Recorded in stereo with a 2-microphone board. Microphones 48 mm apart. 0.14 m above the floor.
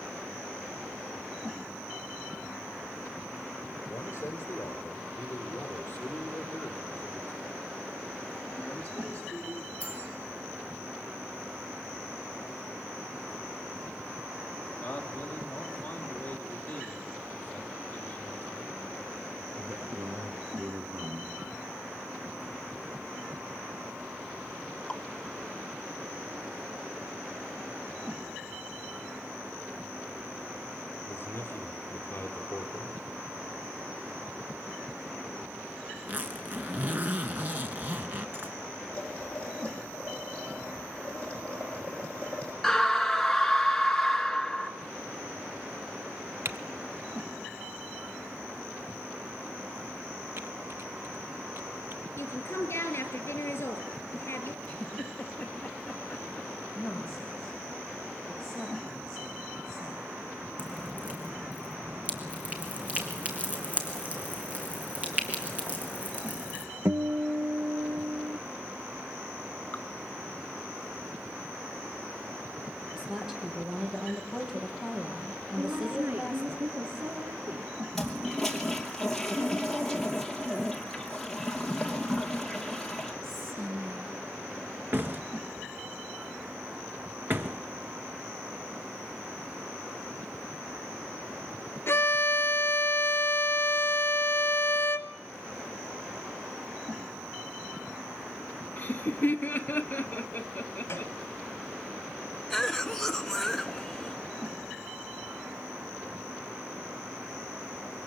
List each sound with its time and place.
3.9 s a man speaking: 55° left (ahead or behind), 3.5 m; by 9.7 s 30° left (ahead or behind), 6 m
9.8 s a bell: 25° left (ahead or behind), 5.5 m
14.8 s a man speaking: 30° left (ahead or behind), 4.5 m
19.6 s a man speaking: 60° right (ahead or behind), 6 m
24.9 s dripping: 15° left (ahead or behind), 0.8 m
31.1 s a man speaking: 45° left (ahead or behind), 2.5 m
36.0 s a zipper: 35° right (ahead or behind), 1.3 m
38.9 s boiling: 25° left (ahead or behind), 5.5 m
42.6 s a scream: 5° left (ahead or behind), 2 m
46.5 s typing on a keyboard: 55° right (ahead or behind), 0.8 m
52.2 s a woman speaking: 60° left (ahead or behind), 4 m
54.6 s a giggle: 25° left (ahead or behind), 4.5 m
56.8 s a woman speaking: 10° left (ahead or behind), 6 m
60.6 s dripping: 30° right (ahead or behind), 2.5 m
66.8 s a guitar: 60° right (ahead or behind), 0.7 m
69.7 s dripping: 35° left (ahead or behind), 1.4 m
72.9 s a woman speaking: 10° right (ahead or behind), 5 m
75.6 s a woman speaking: 60° right (ahead or behind), 6 m
78.0 s a toilet flushing: 10° left (ahead or behind), 2.5 m
83.2 s whispering: 60° right (ahead or behind), 3.5 m
84.9 s a door slam: 45° right (ahead or behind), 1.6 m
91.9 s a violin: 60° left (ahead or behind), 0.9 m
98.8 s laughter: 40° left (ahead or behind), 1.8 m
100.9 s a gunshot: 65° left (ahead or behind), 1.8 m
102.5 s a cough: 5° left (ahead or behind), 1.7 m